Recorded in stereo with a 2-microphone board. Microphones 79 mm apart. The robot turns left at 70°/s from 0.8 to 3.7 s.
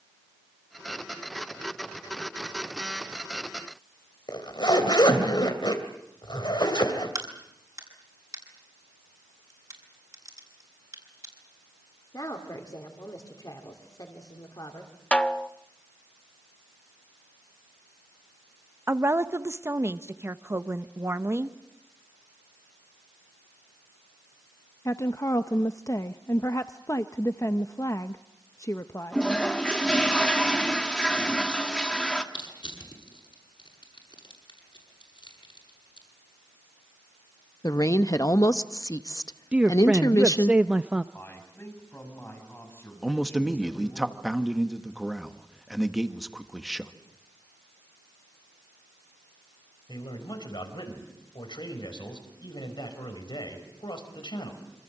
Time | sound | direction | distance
4.3 | a zipper | 70° left (ahead or behind) | 2.5 m
7.2 | a crack | 50° right (ahead or behind) | 6 m
12.1 | a woman speaking | 55° left (ahead or behind) | 3 m
15.1 | a snare drum | 15° left (ahead or behind) | 0.6 m
18.9 | a woman speaking | 35° right (ahead or behind) | 1.0 m
24.9 | a woman speaking | 40° left (ahead or behind) | 0.7 m
29.1 | a toilet flushing | 10° left (ahead or behind) | 2 m
32.3 | crushing | 85° left | 8 m
37.6 | a woman speaking | 50° left (ahead or behind) | 1.0 m
39.5 | a man speaking | 15° right (ahead or behind) | 0.5 m
41.1 | a man speaking | 30° left (ahead or behind) | 6 m
43.0 | a man speaking | 5° right (ahead or behind) | 1.5 m
49.9 | a man speaking | 80° left | 5.5 m